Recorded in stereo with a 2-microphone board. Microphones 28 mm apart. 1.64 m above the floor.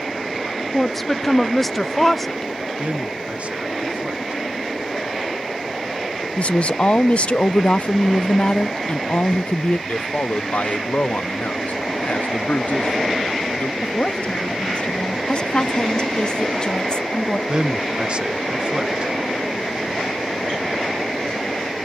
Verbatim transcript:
What's become of Mister Fawcett? This was all Mister Oberdoffer knew of the matter, and all he could be... If followed by a blow on the nose, as the brute is... The fourth time that Mister Wren has cracked him into pieces at the joints and bought... Then, I say, reflect.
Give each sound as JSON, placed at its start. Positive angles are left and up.
{"t": 0.7, "sound": "a woman speaking", "side_deg": 5}
{"t": 2.8, "sound": "a man speaking", "side_deg": -60}
{"t": 6.4, "sound": "a woman speaking", "side_deg": 50}
{"t": 9.9, "sound": "a man speaking", "side_deg": 70}
{"t": 13.8, "sound": "a woman speaking", "side_deg": 60}
{"t": 15.3, "sound": "a woman speaking", "side_deg": 40}
{"t": 17.5, "sound": "a man speaking", "side_deg": -40}